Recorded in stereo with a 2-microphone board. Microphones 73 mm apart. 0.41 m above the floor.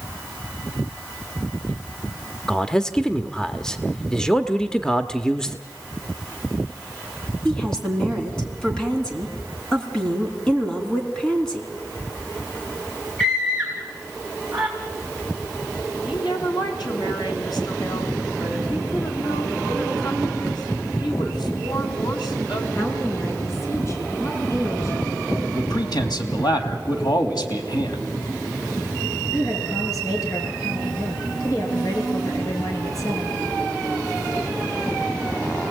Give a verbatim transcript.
God has given you eyes. It is your duty to God to use them. He has the merit for Pansy of being in love with Pansy. You never liked your marriage, Mister Hill. But if you could have known the good kindness, he would have sworn worse of helping I beseech you, not yours. The pretense of the latter would always be at hand. You had a promise made to her about coming here, to be up and ready for her every morning at seven.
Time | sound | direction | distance
2.5 | a man speaking | 10° left (ahead or behind) | 0.7 m
7.5 | a woman speaking | 10° left (ahead or behind) | 4 m
13.2 | a scream | 5° left (ahead or behind) | 4 m
16.1 | a woman speaking | 70° left (ahead or behind) | 3.5 m
22.7 | a woman speaking | 40° left (ahead or behind) | 5.5 m
25.5 | a man speaking | 70° left (ahead or behind) | 3 m
29.3 | a woman speaking | 50° left (ahead or behind) | 6 m